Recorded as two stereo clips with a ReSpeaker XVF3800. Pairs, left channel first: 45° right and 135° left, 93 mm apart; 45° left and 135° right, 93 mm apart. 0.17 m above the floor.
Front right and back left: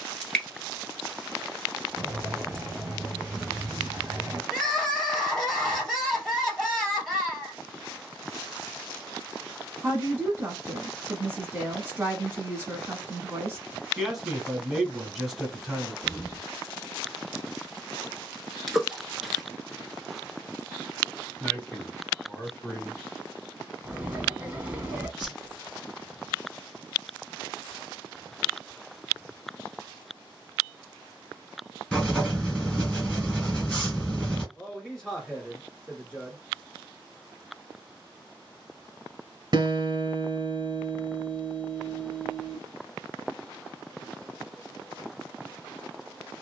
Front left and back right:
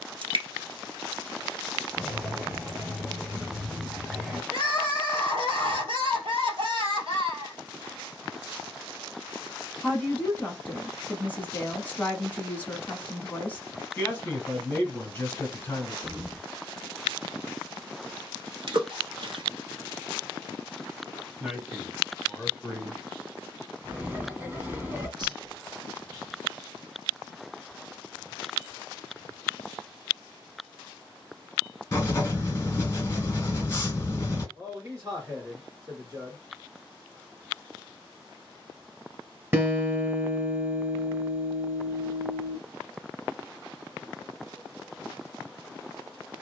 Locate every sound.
0.2 s dripping: 125° right, 1.5 m
2.0 s breathing: 145° left, 0.7 m
4.5 s crying: 130° right, 1.5 m
9.8 s a woman speaking: 95° left, 1.1 m
14.0 s a man speaking: 50° left, 1.2 m
16.0 s an explosion: 115° right, 1.1 m
18.7 s a splash: 140° right, 0.8 m
21.4 s a man speaking: 75° right, 1.4 m
23.8 s laughter: 175° right, 1.1 m
25.2 s a whoosh: 135° right, 1.9 m
31.9 s writing: 30° left, 1.5 m
34.5 s a man speaking: 125° right, 1.8 m
39.5 s a guitar: 165° left, 1.3 m